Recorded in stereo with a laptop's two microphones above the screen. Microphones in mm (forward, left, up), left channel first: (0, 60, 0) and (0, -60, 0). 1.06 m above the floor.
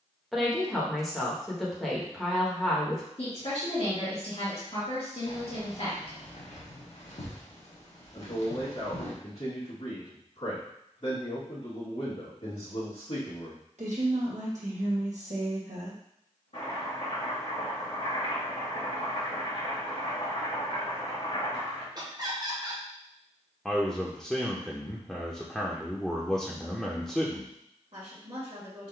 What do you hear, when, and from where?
0.3 s a woman speaking: centre (ahead or behind), 1.1 m
3.2 s a woman speaking: 50° left (ahead or behind), 1.5 m
5.3 s keys jangling: 65° left (ahead or behind), 1.1 m
8.1 s a man speaking: 60° left (ahead or behind), 1.7 m
13.8 s a woman speaking: 75° right (ahead or behind), 1.5 m
16.5 s chopping: 55° left (ahead or behind), 1.5 m
21.9 s laughter: 35° right (ahead or behind), 1.1 m
23.6 s a man speaking: centre (ahead or behind), 0.8 m
27.9 s a woman speaking: 50° right (ahead or behind), 1.5 m